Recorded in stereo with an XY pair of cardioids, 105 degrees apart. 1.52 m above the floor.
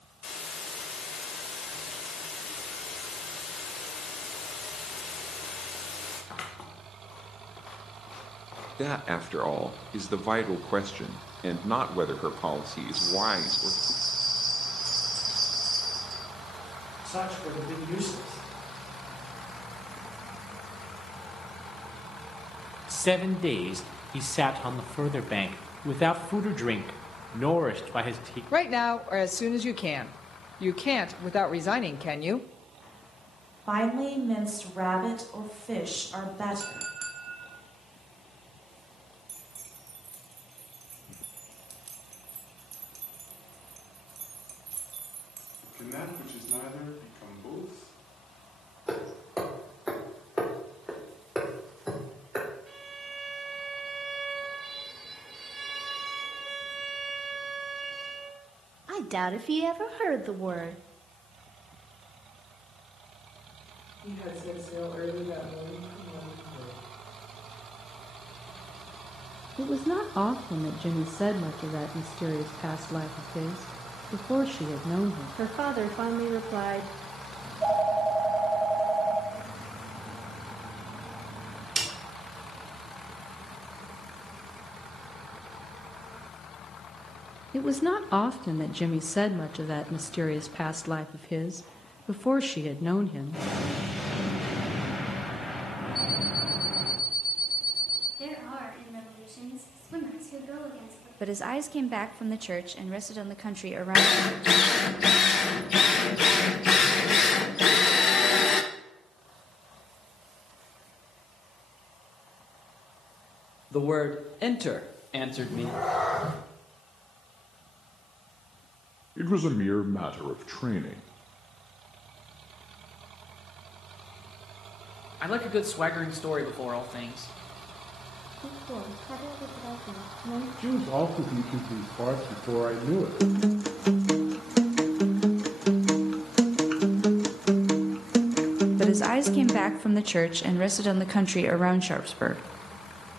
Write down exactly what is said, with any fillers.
That, after all, is the vital question, and not whether her policy is wise or foolish. Such would have been useless. Seven days he sat on the further bank without food or drink, nourished by his tea. Right now, or as soon as you can. You can't without resigning, can you? Finely minced rabbit or fish are better. Can that which is neither become both? I doubt if he ever heard the word. He had set sail early that morning. It was not often that Jenny said much of that mysterious past life of his. Before she had known him, her father finally replied, It was not often that Jimmy said much of that mysterious past life of his before she had known him. There are, in revolutions, swimmers who go against the... But his eyes came back from the church and rested on the country around him. The word enter answered me. It was a mere matter of training. I like a good swaggering story before all things. She was also teaching these parts before I knew it. But his eyes came back from the church and rested on the country around Sharpsburg.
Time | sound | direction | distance
0.2 | a hiss | 65° left | 3.5 m
6.3 | scissors | 50° left | 1.9 m
8.8 | a man speaking | 15° right | 0.9 m
12.9 | a bell | 45° right | 6 m
17.1 | a man speaking | 15° left | 5 m
22.9 | a man speaking | 20° left | 1.0 m
28.5 | a woman speaking | 45° left | 0.5 m
33.7 | a woman speaking | 20° right | 2.5 m
36.6 | a clink | 45° right | 2 m
39.3 | keys jangling | 50° right | 2.0 m
45.6 | a man speaking | 65° left | 3.5 m
48.9 | hammering | straight ahead | 3.5 m
52.7 | a violin | 30° right | 0.9 m
58.9 | a woman speaking | 35° right | 0.8 m
64.0 | a woman speaking | 40° left | 6.5 m
69.6 | a woman speaking | 5° right | 0.6 m
75.4 | a woman speaking | 65° right | 0.7 m
77.4 | a phone ringing | 20° right | 1.5 m
81.8 | a snare drum | 25° right | 2.5 m
87.5 | a woman speaking | 15° left | 0.6 m
93.3 | an explosion | 25° left | 4 m
96.0 | an alarm clock | 25° left | 2.5 m
98.2 | a woman speaking | 35° right | 4 m
101.2 | a woman speaking | 35° right | 0.7 m
104.0 | a drill | 45° left | 0.9 m
113.7 | a man speaking | 45° left | 1.3 m
115.3 | a cat meowing | 15° left | 4 m
119.2 | a man speaking | 15° left | 0.7 m
125.2 | a man speaking | 40° left | 1.4 m
128.4 | a woman speaking | 10° right | 1.2 m
130.6 | a man speaking | 10° right | 1.3 m
133.2 | a guitar | 10° right | 0.5 m
138.8 | a woman speaking | 5° right | 0.5 m